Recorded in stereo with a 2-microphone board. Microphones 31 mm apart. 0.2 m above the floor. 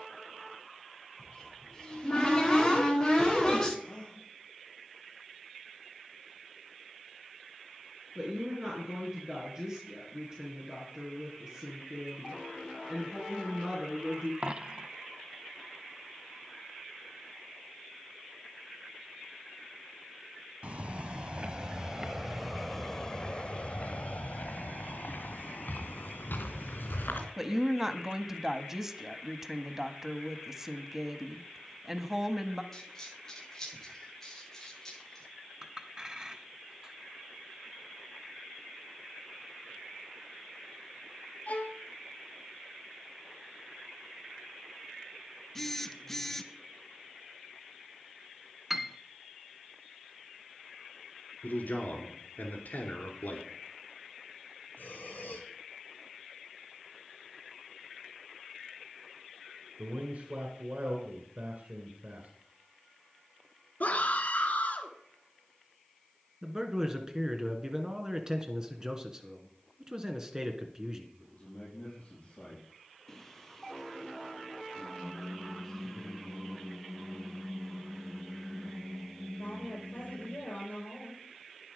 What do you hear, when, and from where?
1.2 s a cupboard door: 10° left (ahead or behind), 8.5 m
3.8 s a gasp: 10° left (ahead or behind), 7 m
8.2 s a woman speaking: 20° right (ahead or behind), 3.5 m
14.4 s a dropped coin: 35° right (ahead or behind), 0.6 m
20.6 s footsteps: 50° right (ahead or behind), 1.8 m; by 27.3 s 85° left, 3 m
27.4 s a woman speaking: 10° right (ahead or behind), 1.0 m
32.7 s a dropped coin: 15° left (ahead or behind), 6.5 m
35.6 s a clink: 25° right (ahead or behind), 1.1 m
41.5 s a violin: 50° left (ahead or behind), 1.9 m
45.5 s a phone buzzing: 10° left (ahead or behind), 0.9 m
48.7 s a piano: 10° right (ahead or behind), 1.0 m
51.4 s a man speaking: 60° left (ahead or behind), 3 m
54.8 s breathing: 80° left, 3.5 m
59.8 s a man speaking: 50° right (ahead or behind), 2.5 m
63.8 s a scream: 55° left (ahead or behind), 3 m
66.4 s a man speaking: 20° right (ahead or behind), 1.9 m
71.2 s a man speaking: 40° left (ahead or behind), 6.5 m
73.1 s singing: 10° left (ahead or behind), 2.5 m
79.4 s a woman speaking: 70° left (ahead or behind), 5.5 m